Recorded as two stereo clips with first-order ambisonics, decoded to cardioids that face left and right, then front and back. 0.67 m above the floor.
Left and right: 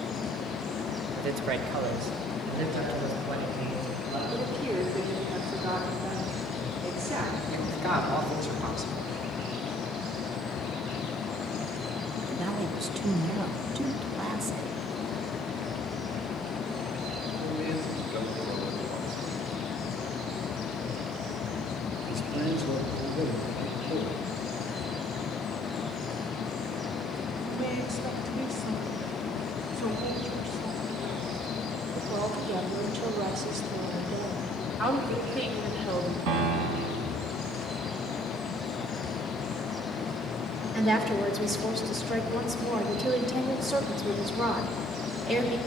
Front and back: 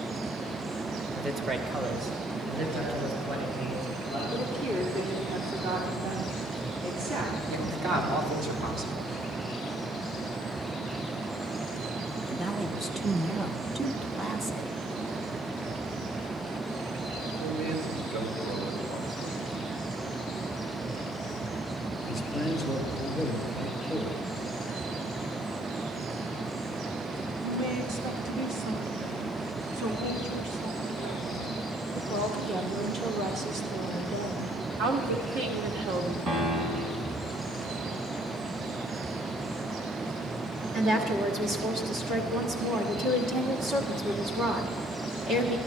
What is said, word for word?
with its bright colors. It appears that you have forgotten that. Except that with God, all things are possible. The valley was too narrow, too placid. His plans were already clear. We expect to be something, so hold yourself. The world together until rises through our day. Out of the pagan and home. And afterwards was forced to strike once more the two entangled serpents with his rod, ere he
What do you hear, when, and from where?
1.2 s a man speaking: 95° right, 0.6 m; by 4.2 s 125° right, 5 m
4.3 s a woman speaking: 170° right, 5 m
7.5 s a man speaking: 170° left, 2 m
12.3 s a man speaking: 135° right, 0.7 m
17.4 s a man speaking: 160° left, 2.5 m
22.1 s a man speaking: 105° left, 1.0 m
27.4 s a woman speaking: 160° left, 1.7 m
31.9 s a woman speaking: 140° right, 1.4 m
34.8 s a woman speaking: 170° left, 1.3 m
36.3 s a piano: 120° right, 1.6 m
40.7 s a woman speaking: 170° left, 1.5 m